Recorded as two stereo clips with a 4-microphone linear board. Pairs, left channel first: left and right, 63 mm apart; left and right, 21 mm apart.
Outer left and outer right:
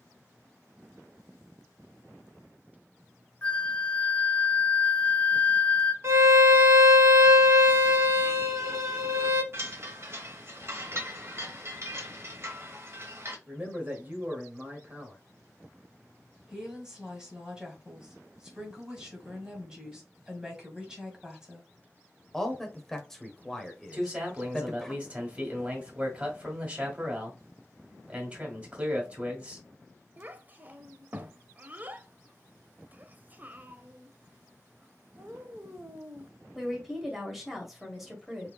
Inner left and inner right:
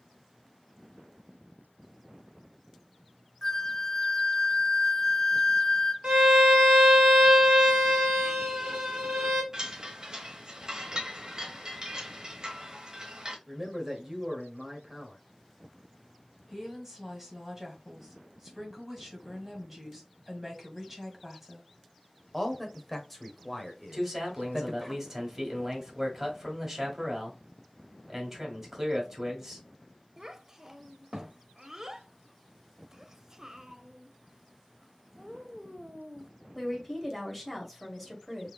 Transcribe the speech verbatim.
Remember that you are in my power. Peel and slice large apples, sprinkle with sugar and lemon juice, and make a rich egg batter. All that the facts require is... Two saplings of at least ten feet in length were cut from the chaparral and trimmed clear of twigs. We repeated our shouts for Mister Prude.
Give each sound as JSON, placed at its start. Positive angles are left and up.
{"t": 3.4, "sound": "a flute", "side_deg": 20, "distance_m": 0.7}
{"t": 6.0, "sound": "a violin", "side_deg": -55, "distance_m": 1.3}
{"t": 9.5, "sound": "a chime", "side_deg": -45, "distance_m": 0.9}
{"t": 13.5, "sound": "a man speaking", "side_deg": -30, "distance_m": 1.3}
{"t": 16.5, "sound": "a woman speaking", "side_deg": -10, "distance_m": 2.0}
{"t": 22.3, "sound": "a man speaking", "side_deg": 5, "distance_m": 0.9}
{"t": 23.9, "sound": "a man speaking", "side_deg": -20, "distance_m": 1.7}
{"t": 30.2, "sound": "a child speaking", "side_deg": -30, "distance_m": 0.6}
{"t": 36.5, "sound": "a woman speaking", "side_deg": -5, "distance_m": 1.5}